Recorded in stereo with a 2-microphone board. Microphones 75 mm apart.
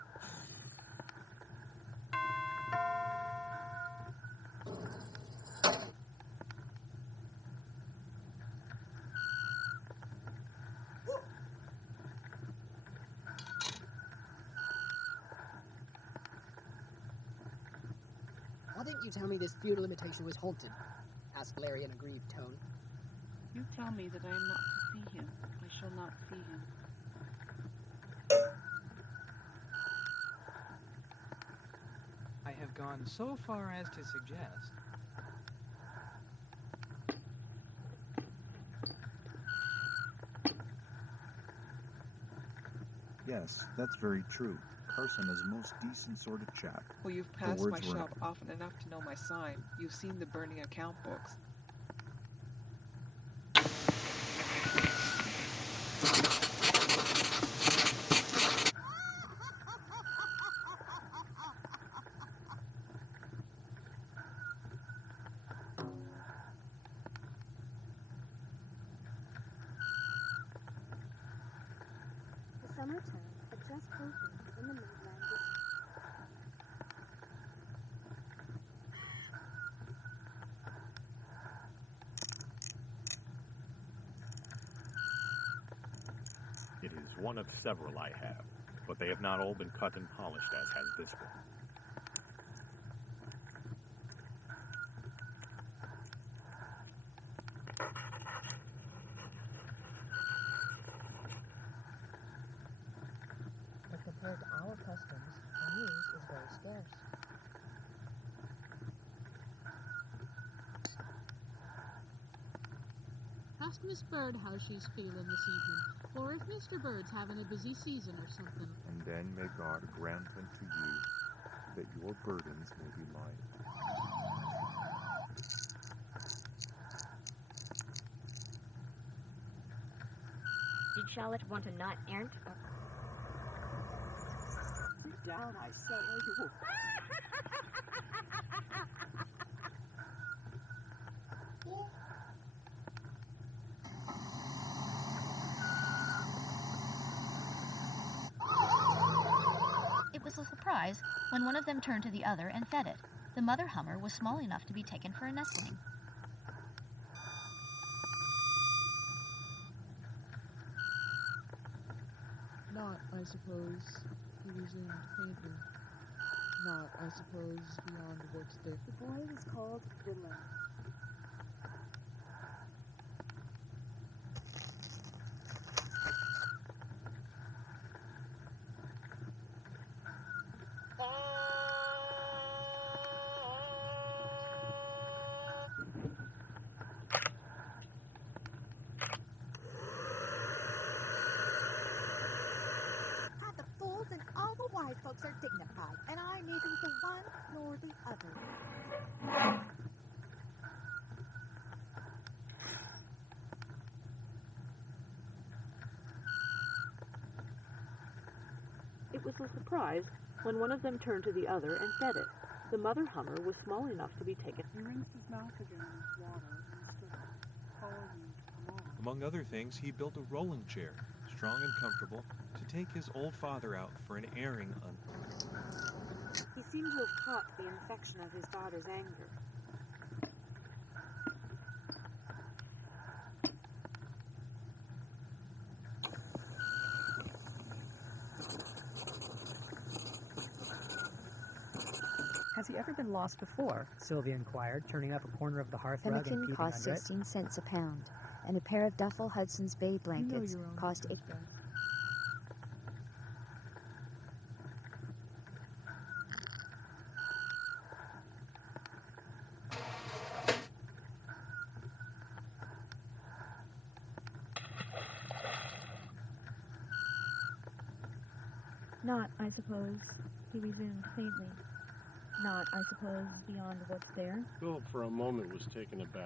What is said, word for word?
Why didn't you tell me this feudal imitation was haunted? Asked Larry in a grieved tone. You tell me that I am not to see him. I shall not see him. I have gone so far as to suggest... Yes, that's very true. Carson is a most decent sort of chap. Well, you've passed my shop not... often enough to know my sign. You've seen the burning account books. The summer term had just opened in the Midland District. It is one of several I have, but they have not all been cut and polished as has this one. But compared to our customs, news is very scarce. Ask Miss Bird how she's feeling this evening, or if Mister Bird's having a busy season or something. And then may God grant unto you that your burdens may be light. Did Charlotte want a knight errant? Or... Sit down, I say, or you will... It was a surprise when one of them turned to the other and fed it. The mother hummer was small enough to be taken for a nestling. Not, I suppose, he resumed faintly. Not, I suppose, beyond what's there. The boy was called Dylan. White folks are dignified, and I neither the one nor the other. It was a surprise when one of them turned to the other and fed it. The mother hummer was small enough to be taken. He rinsed his mouth again with water and stood up, followed me to come on. Among other things, he built a rolling chair, strong and comfortable, to take his old father out for an airing on... He seemed to have caught the infection of his father's anger. Has he ever been lost before? Sylvia inquired, turning up a corner of the hearth rug and peeping under it. Pemmican cost sixteen cents a pound, and a pair of Duffel Hudson's Bay blankets you know cost eight... Not, I suppose, he resumed faintly. Not, I suppose, beyond what's there? Philip for a moment was taken aback.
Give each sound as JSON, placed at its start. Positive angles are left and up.
{"t": 0.2, "sound": "laughter", "side_deg": 30}
{"t": 2.1, "sound": "a doorbell", "side_deg": 0}
{"t": 4.7, "sound": "keys jangling", "side_deg": -75}
{"t": 11.1, "sound": "a shout", "side_deg": 55}
{"t": 13.4, "sound": "cutlery clinking", "side_deg": -10}
{"t": 18.8, "sound": "a man speaking", "side_deg": 60}
{"t": 23.5, "sound": "a woman speaking", "side_deg": 20}
{"t": 28.3, "sound": "a cowbell", "side_deg": -40}
{"t": 32.5, "sound": "a man speaking", "side_deg": 0}
{"t": 37.1, "sound": "a squeak", "side_deg": -20}
{"t": 43.3, "sound": "a man speaking", "side_deg": -45}
{"t": 47.0, "sound": "a woman speaking", "side_deg": 10}
{"t": 53.5, "sound": "writing", "side_deg": -5}
{"t": 58.8, "sound": "laughter", "side_deg": -55}
{"t": 65.8, "sound": "a snare drum", "side_deg": -35}
{"t": 72.6, "sound": "a woman speaking", "side_deg": 55}
{"t": 78.9, "sound": "a bird", "side_deg": -90}
{"t": 82.2, "sound": "cutlery clinking", "side_deg": 40}
{"t": 86.8, "sound": "a man speaking", "side_deg": 35}
{"t": 92.2, "sound": "a pop", "side_deg": -35}
{"t": 97.7, "sound": "writing", "side_deg": 25}
{"t": 103.9, "sound": "a woman speaking", "side_deg": 70}
{"t": 110.8, "sound": "breaking glass", "side_deg": -75}
{"t": 113.6, "sound": "a woman speaking", "side_deg": -85}
{"t": 118.8, "sound": "a man speaking", "side_deg": -45}
{"t": 123.7, "sound": "a siren", "side_deg": -85}
{"t": 125.4, "sound": "chewing", "side_deg": 55}
{"t": 130.9, "sound": "a woman speaking", "side_deg": -20}
{"t": 132.6, "sound": "a bird", "side_deg": 45}
{"t": 135.0, "sound": "a woman speaking", "side_deg": 35}
{"t": 136.6, "sound": "laughter", "side_deg": 25}
{"t": 141.7, "sound": "a child speaking", "side_deg": -85}
{"t": 143.8, "sound": "a hair dryer", "side_deg": -65}
{"t": 148.4, "sound": "a siren", "side_deg": -75}
{"t": 150.1, "sound": "a woman speaking", "side_deg": -10}
{"t": 155.4, "sound": "a crack", "side_deg": -65}
{"t": 157.2, "sound": "a violin", "side_deg": -65}
{"t": 162.7, "sound": "a woman speaking", "side_deg": 80}
{"t": 168.9, "sound": "a woman speaking", "side_deg": 50}
{"t": 174.3, "sound": "sawing", "side_deg": -50}
{"t": 181.0, "sound": "singing", "side_deg": -85}
{"t": 185.8, "sound": "a camera shutter", "side_deg": 25}
{"t": 189.5, "sound": "a hair dryer", "side_deg": 40}
{"t": 193.4, "sound": "a woman speaking", "side_deg": 50}
{"t": 198.3, "sound": "sawing", "side_deg": 35}
{"t": 202.5, "sound": "a dropped coin", "side_deg": -25}
{"t": 209.1, "sound": "a woman speaking", "side_deg": -25}
{"t": 214.7, "sound": "a woman speaking", "side_deg": -35}
{"t": 219.0, "sound": "a man speaking", "side_deg": 0}
{"t": 225.1, "sound": "a crack", "side_deg": 65}
{"t": 226.6, "sound": "a woman speaking", "side_deg": -40}
{"t": 230.2, "sound": "a squeak", "side_deg": 30}
{"t": 236.0, "sound": "writing", "side_deg": -45}
{"t": 242.5, "sound": "a man speaking", "side_deg": -40}
{"t": 246.0, "sound": "a woman speaking", "side_deg": 50}
{"t": 250.2, "sound": "a woman speaking", "side_deg": -25}
{"t": 256.3, "sound": "crushing", "side_deg": -80}
{"t": 259.7, "sound": "a sliding door", "side_deg": 5}
{"t": 264.6, "sound": "a splash", "side_deg": -15}
{"t": 269.0, "sound": "a woman speaking", "side_deg": -25}
{"t": 274.6, "sound": "a man speaking", "side_deg": -20}